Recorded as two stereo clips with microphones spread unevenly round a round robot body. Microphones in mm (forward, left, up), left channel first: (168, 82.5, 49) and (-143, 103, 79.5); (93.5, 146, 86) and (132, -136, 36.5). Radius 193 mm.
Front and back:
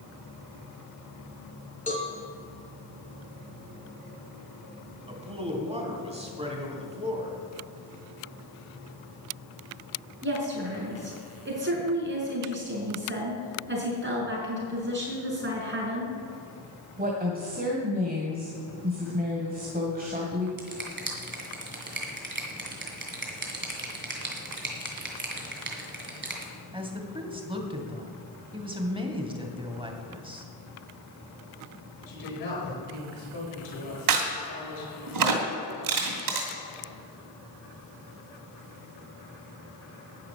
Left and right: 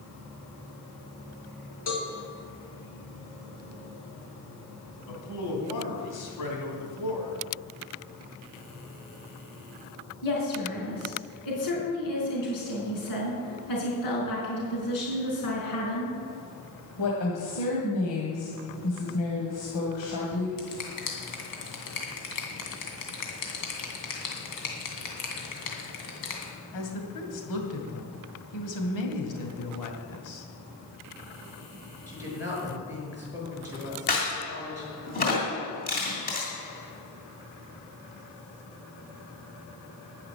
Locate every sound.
1.9 s a cowbell: 60° left, 3.5 m
5.1 s a man speaking: 105° left, 3.5 m
10.2 s a woman speaking: 120° left, 5 m
17.0 s a woman speaking: 115° left, 2 m
20.6 s a finger snap: 120° left, 2.5 m
26.7 s a woman speaking: 100° left, 2.5 m
32.1 s a woman speaking: 5° right, 6 m
34.1 s a crack: 165° left, 2.5 m